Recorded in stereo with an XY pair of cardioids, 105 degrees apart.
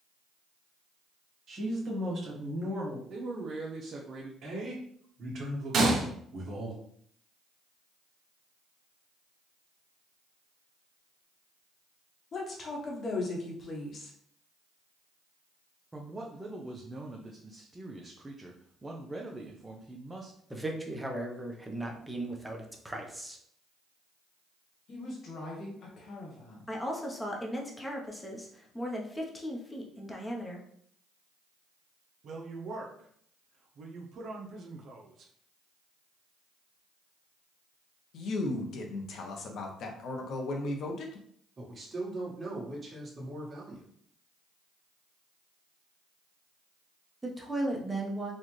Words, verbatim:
She's the most abnormal. They were rarely separated. A returned the ball with all. Let's talk of those, if you please. From what little was known of this mysterious creature, one readily informed he must. The victory, however, had not been without its price. He was driving a caravan. I also saw immense carapaces, more than fifteen feet in diameter. Will you work? Will you put on prison clothes? You didn't tell us about that article when we voted. But we still don't know which has the more value. The toilet then walked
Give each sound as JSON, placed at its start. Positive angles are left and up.
{"t": 1.5, "sound": "a woman speaking", "azimuth_deg": -50, "distance_m": 1.6}
{"t": 3.1, "sound": "a man speaking", "azimuth_deg": -50, "distance_m": 0.7}
{"t": 4.4, "sound": "a man speaking", "azimuth_deg": -50, "distance_m": 1.3}
{"t": 5.7, "sound": "a gunshot", "azimuth_deg": -65, "distance_m": 1.0}
{"t": 12.3, "sound": "a woman speaking", "azimuth_deg": 45, "distance_m": 1.2}
{"t": 15.9, "sound": "a man speaking", "azimuth_deg": -20, "distance_m": 0.6}
{"t": 20.5, "sound": "a man speaking", "azimuth_deg": -5, "distance_m": 0.8}
{"t": 24.9, "sound": "a woman speaking", "azimuth_deg": 60, "distance_m": 1.5}
{"t": 26.7, "sound": "a woman speaking", "azimuth_deg": 15, "distance_m": 0.9}
{"t": 32.2, "sound": "a woman speaking", "azimuth_deg": -60, "distance_m": 0.7}
{"t": 38.1, "sound": "a man speaking", "azimuth_deg": 65, "distance_m": 0.8}
{"t": 41.6, "sound": "a man speaking", "azimuth_deg": -25, "distance_m": 1.6}
{"t": 47.2, "sound": "a woman speaking", "azimuth_deg": -10, "distance_m": 1.1}